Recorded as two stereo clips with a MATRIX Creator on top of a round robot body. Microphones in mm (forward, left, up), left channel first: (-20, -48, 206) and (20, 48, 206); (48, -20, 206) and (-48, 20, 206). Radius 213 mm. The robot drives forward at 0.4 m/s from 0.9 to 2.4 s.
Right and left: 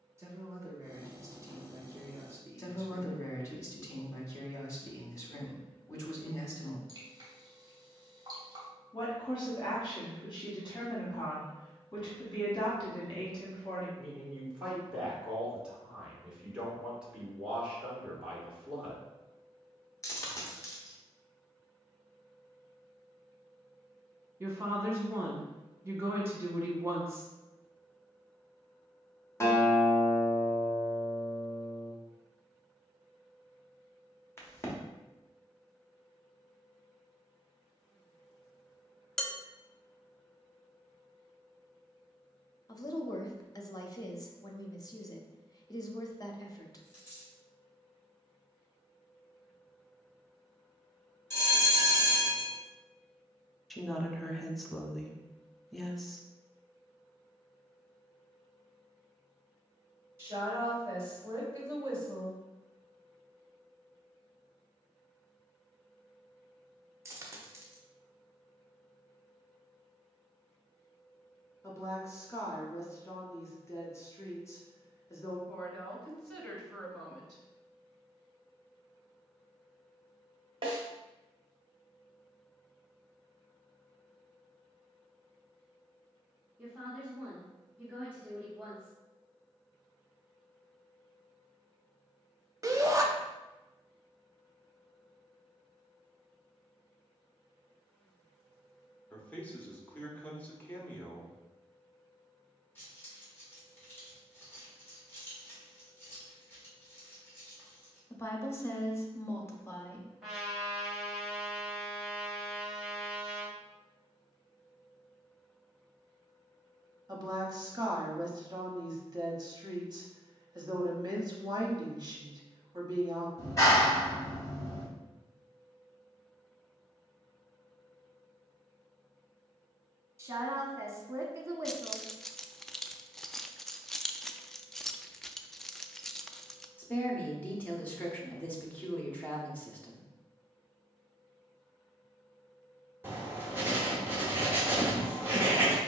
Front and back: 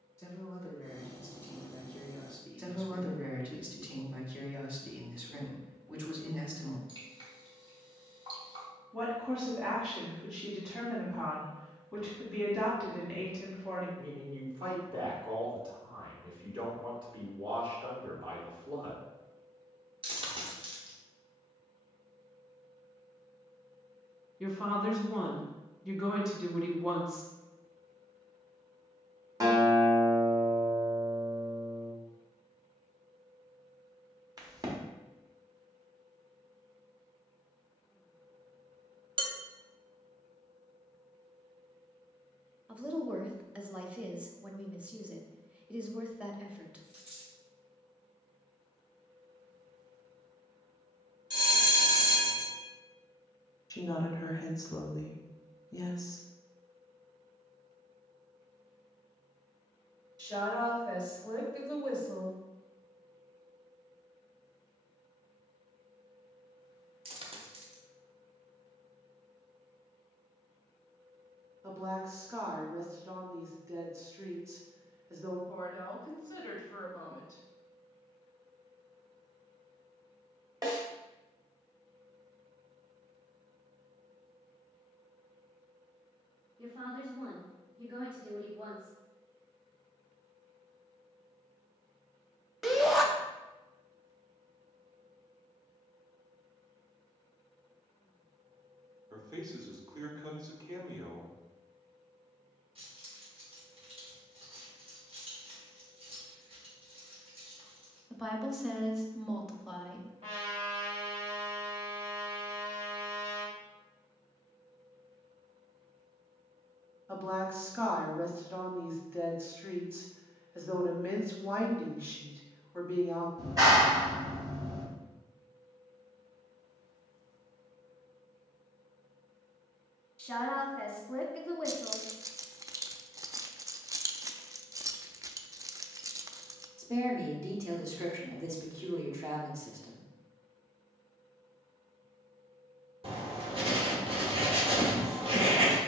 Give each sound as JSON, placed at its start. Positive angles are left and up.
{"t": 0.2, "sound": "a man speaking", "azimuth_deg": 25, "distance_m": 1.6}
{"t": 2.6, "sound": "a man speaking", "azimuth_deg": -145, "distance_m": 1.6}
{"t": 6.9, "sound": "dripping", "azimuth_deg": 115, "distance_m": 1.1}
{"t": 8.9, "sound": "a woman speaking", "azimuth_deg": -145, "distance_m": 1.4}
{"t": 14.0, "sound": "a man speaking", "azimuth_deg": 150, "distance_m": 1.9}
{"t": 20.0, "sound": "a dropped coin", "azimuth_deg": -170, "distance_m": 0.9}
{"t": 24.4, "sound": "a woman speaking", "azimuth_deg": 75, "distance_m": 1.4}
{"t": 29.4, "sound": "a guitar", "azimuth_deg": -165, "distance_m": 1.2}
{"t": 34.4, "sound": "a crack", "azimuth_deg": -170, "distance_m": 1.1}
{"t": 39.2, "sound": "dishes clattering", "azimuth_deg": 165, "distance_m": 0.7}
{"t": 42.7, "sound": "a woman speaking", "azimuth_deg": -130, "distance_m": 0.9}
{"t": 46.8, "sound": "a dropped coin", "azimuth_deg": -175, "distance_m": 1.9}
{"t": 51.3, "sound": "a bell", "azimuth_deg": -170, "distance_m": 1.8}
{"t": 53.7, "sound": "a woman speaking", "azimuth_deg": -25, "distance_m": 0.9}
{"t": 60.2, "sound": "a woman speaking", "azimuth_deg": 125, "distance_m": 1.8}
{"t": 67.0, "sound": "a dropped coin", "azimuth_deg": 130, "distance_m": 0.6}
{"t": 71.6, "sound": "a woman speaking", "azimuth_deg": -160, "distance_m": 1.0}
{"t": 75.5, "sound": "a woman speaking", "azimuth_deg": -30, "distance_m": 1.1}
{"t": 80.6, "sound": "a snare drum", "azimuth_deg": 110, "distance_m": 1.2}
{"t": 86.6, "sound": "a woman speaking", "azimuth_deg": 140, "distance_m": 1.4}
{"t": 92.6, "sound": "a shout", "azimuth_deg": 70, "distance_m": 0.9}
{"t": 99.1, "sound": "a man speaking", "azimuth_deg": 180, "distance_m": 1.2}
{"t": 102.8, "sound": "keys jangling", "azimuth_deg": 180, "distance_m": 1.7}
{"t": 108.1, "sound": "a woman speaking", "azimuth_deg": -120, "distance_m": 1.0}
{"t": 110.2, "sound": "a trumpet", "azimuth_deg": 155, "distance_m": 1.5}
{"t": 117.1, "sound": "a woman speaking", "azimuth_deg": 95, "distance_m": 1.3}
{"t": 123.4, "sound": "a clap", "azimuth_deg": -160, "distance_m": 1.4}
{"t": 130.2, "sound": "a woman speaking", "azimuth_deg": 45, "distance_m": 1.0}
{"t": 131.7, "sound": "keys jangling", "azimuth_deg": 165, "distance_m": 0.5}
{"t": 136.8, "sound": "a woman speaking", "azimuth_deg": -170, "distance_m": 1.1}
{"t": 143.0, "sound": "writing", "azimuth_deg": 135, "distance_m": 1.0}